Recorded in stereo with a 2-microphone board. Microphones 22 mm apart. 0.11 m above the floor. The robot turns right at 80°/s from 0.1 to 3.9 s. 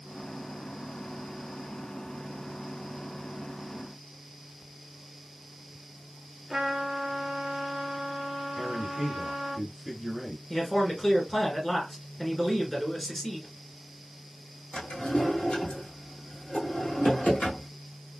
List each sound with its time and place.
6.5 s a trumpet: 40° right (ahead or behind), 0.8 m
8.6 s a man speaking: 45° right (ahead or behind), 2 m
10.5 s a man speaking: 20° left (ahead or behind), 1.5 m
14.7 s a drawer: 70° left (ahead or behind), 1.7 m